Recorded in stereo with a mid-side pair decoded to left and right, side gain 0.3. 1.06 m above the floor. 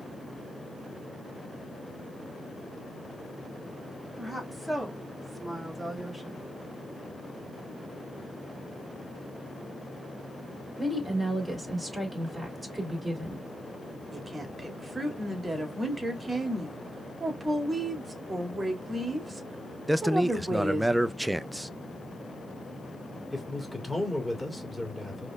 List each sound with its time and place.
4.2 s a woman speaking: 10° right, 4 m
10.8 s a woman speaking: 20° right, 3.5 m
14.1 s a woman speaking: 40° right, 2 m
19.9 s a man speaking: 15° right, 0.5 m
23.3 s a man speaking: 5° left, 3 m